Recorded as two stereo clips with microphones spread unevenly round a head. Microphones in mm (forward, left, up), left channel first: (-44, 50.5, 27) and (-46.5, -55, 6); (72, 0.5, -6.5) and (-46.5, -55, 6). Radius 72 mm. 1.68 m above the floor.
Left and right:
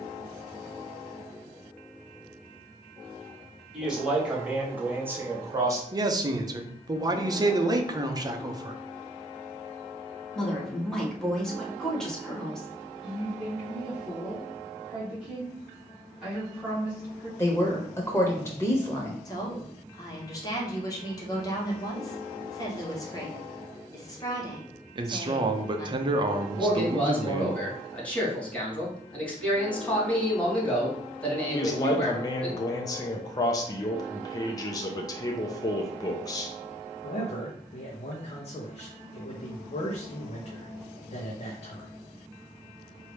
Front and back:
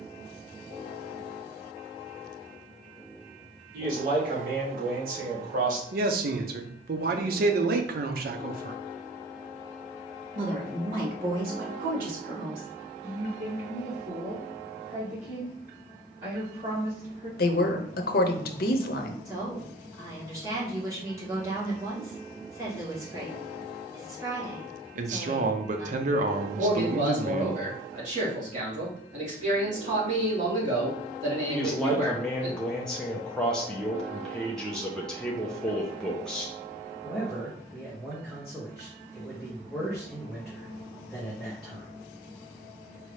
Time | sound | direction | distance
3.7 | a man speaking | straight behind | 2.5 m
5.9 | a man speaking | 145° right | 0.7 m
10.3 | a woman speaking | 175° left | 1.7 m
13.0 | a woman speaking | 175° right | 2.0 m
17.4 | a woman speaking | 20° left | 0.7 m
19.2 | a woman speaking | 135° left | 1.5 m
24.9 | a man speaking | 140° right | 0.6 m
26.6 | a man speaking | 165° left | 2 m
31.5 | a man speaking | 115° left | 0.6 m
37.0 | a man speaking | 115° left | 0.8 m